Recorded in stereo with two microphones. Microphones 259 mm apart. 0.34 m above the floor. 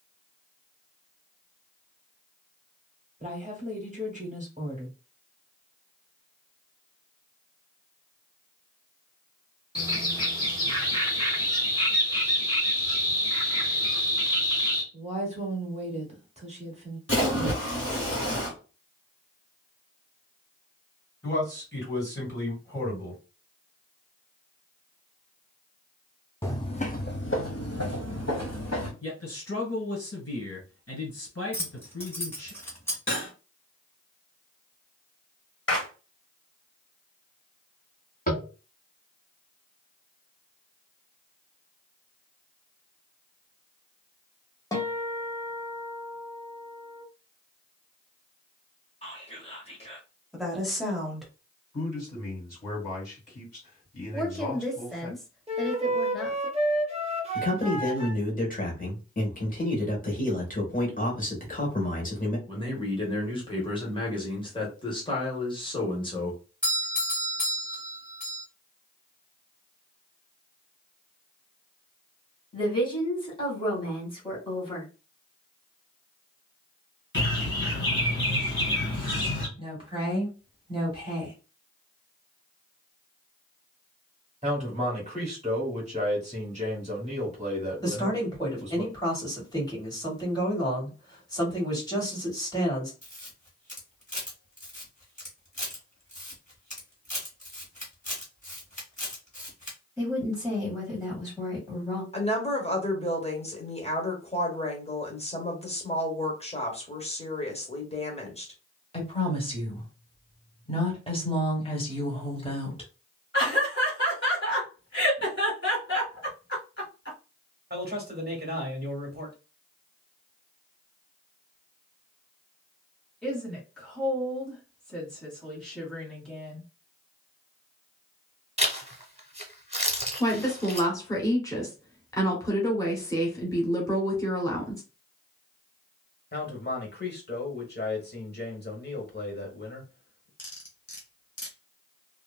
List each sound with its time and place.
3.2 s a woman speaking: 30° right (ahead or behind), 1.2 m
9.8 s a bird: 15° left (ahead or behind), 1.3 m
14.9 s a woman speaking: 25° right (ahead or behind), 1.1 m
17.1 s a splash: 50° left (ahead or behind), 1.4 m
21.2 s a man speaking: 10° left (ahead or behind), 2 m
26.4 s footsteps: 10° left (ahead or behind), 0.6 m; by 28.9 s 70° left (ahead or behind), 1.2 m
29.0 s a man speaking: 60° left (ahead or behind), 1.7 m
31.5 s keys jangling: 10° left (ahead or behind), 1.4 m
33.1 s cutlery clinking: 50° left (ahead or behind), 1.2 m
35.7 s a clap: 50° left (ahead or behind), 1.8 m
38.3 s tapping: 30° left (ahead or behind), 1.2 m
44.7 s a guitar: 10° left (ahead or behind), 1.2 m
49.0 s whispering: 25° left (ahead or behind), 1.3 m
50.3 s a woman speaking: centre (ahead or behind), 1.2 m
51.7 s a man speaking: 20° left (ahead or behind), 1.9 m
54.1 s a woman speaking: centre (ahead or behind), 0.9 m
55.5 s a flute: 25° right (ahead or behind), 0.6 m
57.4 s a man speaking: 30° left (ahead or behind), 1.1 m
62.5 s a man speaking: 20° left (ahead or behind), 0.9 m
66.6 s a doorbell: 5° left (ahead or behind), 1.8 m
72.5 s a woman speaking: 20° left (ahead or behind), 1.5 m
77.1 s a bird: 45° left (ahead or behind), 1.9 m
79.6 s a woman speaking: 20° right (ahead or behind), 1.6 m
84.4 s a man speaking: 25° right (ahead or behind), 1.4 m
87.8 s a man speaking: 15° left (ahead or behind), 1.5 m
93.0 s a camera shutter: 30° left (ahead or behind), 1.6 m
100.0 s a woman speaking: 5° right (ahead or behind), 1.6 m
102.1 s a woman speaking: 25° left (ahead or behind), 0.9 m
108.9 s a woman speaking: 20° left (ahead or behind), 1.0 m
113.3 s laughter: 40° left (ahead or behind), 1.6 m
117.7 s a man speaking: 35° right (ahead or behind), 1.2 m
123.2 s a woman speaking: centre (ahead or behind), 1.7 m
128.6 s a zipper: 25° right (ahead or behind), 0.6 m
130.2 s a woman speaking: 10° left (ahead or behind), 1.0 m
136.3 s a man speaking: 40° left (ahead or behind), 1.0 m
140.4 s cutlery clinking: 60° left (ahead or behind), 1.5 m